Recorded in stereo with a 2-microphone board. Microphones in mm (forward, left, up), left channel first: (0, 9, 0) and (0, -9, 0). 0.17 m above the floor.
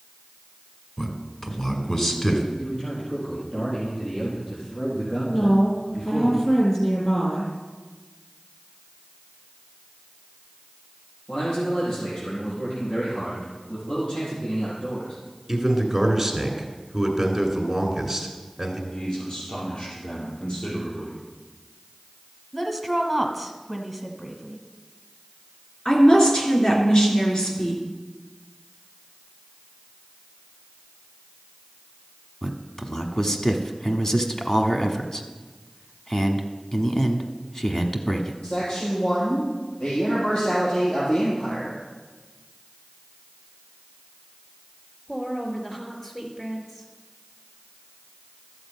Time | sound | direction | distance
1.0 | a man speaking | 30° left (ahead or behind) | 1.8 m
2.6 | a man speaking | 45° left (ahead or behind) | 4.5 m
5.3 | a woman speaking | 30° left (ahead or behind) | 5 m
11.3 | a man speaking | 65° left (ahead or behind) | 5 m
15.5 | a man speaking | 5° right (ahead or behind) | 2 m
18.9 | a man speaking | 70° left (ahead or behind) | 5 m
22.5 | a woman speaking | 10° left (ahead or behind) | 1.4 m
25.9 | a woman speaking | 60° left (ahead or behind) | 3 m
32.4 | a man speaking | 30° left (ahead or behind) | 1.1 m
38.4 | a man speaking | 70° left (ahead or behind) | 6.5 m
45.1 | a woman speaking | 25° left (ahead or behind) | 3 m